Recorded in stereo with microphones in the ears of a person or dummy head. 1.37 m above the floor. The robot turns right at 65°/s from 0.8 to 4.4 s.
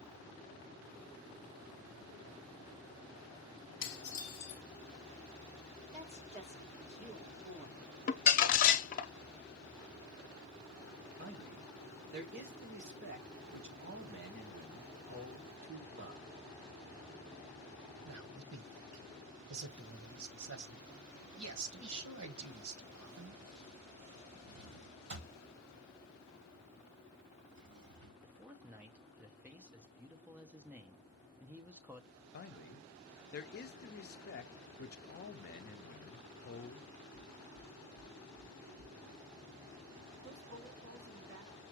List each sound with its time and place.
3.8 s dishes clattering: 80° left, 1.3 m; by 4.6 s 120° left, 1.3 m
5.9 s a woman speaking: 35° right (ahead or behind), 1.8 m
8.1 s crumpling: 40° left (ahead or behind), 0.6 m
11.2 s a man speaking: 50° right (ahead or behind), 1.5 m
18.1 s a man speaking: 75° right (ahead or behind), 1.2 m
24.5 s a drawer: 60° right (ahead or behind), 1.9 m
28.2 s a man speaking: 10° right (ahead or behind), 0.7 m
32.3 s a man speaking: 45° left (ahead or behind), 0.6 m
37.1 s knocking: 45° right (ahead or behind), 2 m
40.2 s a woman speaking: 65° right (ahead or behind), 2.5 m